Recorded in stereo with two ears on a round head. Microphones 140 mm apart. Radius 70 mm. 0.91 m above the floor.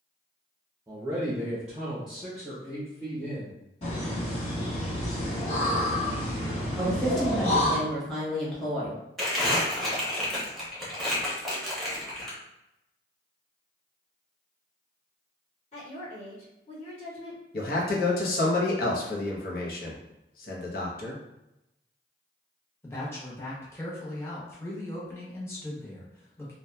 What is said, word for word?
Already they have tunneled six or eight feet in. Over fifteen hundred men were finally employed. At your age, with your judgment... You'll have to go to somebody else for the information, said the doctor. The bachelor backed carefully out through the opening and stood there, looking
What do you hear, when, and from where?
0.9 s a man speaking: 20° right (ahead or behind), 0.6 m; by 3.6 s 10° left (ahead or behind), 1.5 m
3.8 s laughter: 40° left (ahead or behind), 1.1 m
6.8 s a woman speaking: 5° left (ahead or behind), 1.0 m
9.2 s crumpling: centre (ahead or behind), 0.8 m
15.7 s a woman speaking: 40° left (ahead or behind), 1.5 m
17.5 s a man speaking: 60° left (ahead or behind), 0.7 m
22.8 s a woman speaking: 15° left (ahead or behind), 0.8 m